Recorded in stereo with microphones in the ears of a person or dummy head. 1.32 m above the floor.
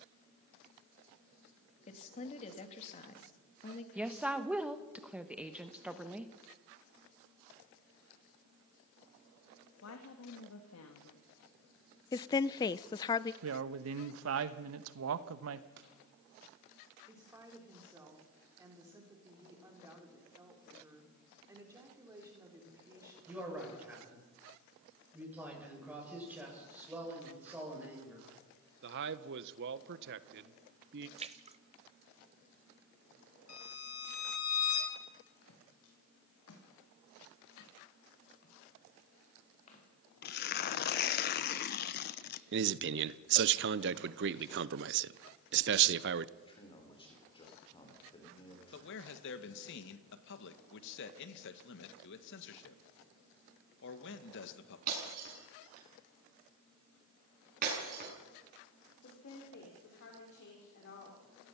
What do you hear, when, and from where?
1.9 s a woman speaking: 35° left (ahead or behind), 2.5 m
4.0 s a woman speaking: 5° right (ahead or behind), 1.2 m
9.8 s a woman speaking: 80° left, 2 m
12.1 s a woman speaking: 20° left (ahead or behind), 0.5 m
13.4 s a woman speaking: 75° right (ahead or behind), 1.1 m
15.8 s a pop: 60° right (ahead or behind), 2.5 m
17.1 s a woman speaking: 10° right (ahead or behind), 3.5 m
23.3 s a man speaking: 5° right (ahead or behind), 7.5 m
28.8 s a man speaking: 55° right (ahead or behind), 1.1 m
31.2 s a splash: 25° right (ahead or behind), 0.6 m
33.5 s a violin: 80° left, 3 m
35.4 s footsteps: 75° left (ahead or behind), 6 m; by 39.9 s 35° left (ahead or behind), 5 m
40.2 s tearing paper: 50° left (ahead or behind), 0.7 m
42.5 s a man speaking: 55° right (ahead or behind), 0.7 m
46.4 s a man speaking: 25° left (ahead or behind), 4 m
48.7 s a man speaking: 65° left (ahead or behind), 1.9 m
54.9 s breaking glass: 50° right (ahead or behind), 7 m
59.0 s a woman speaking: 60° left (ahead or behind), 3.5 m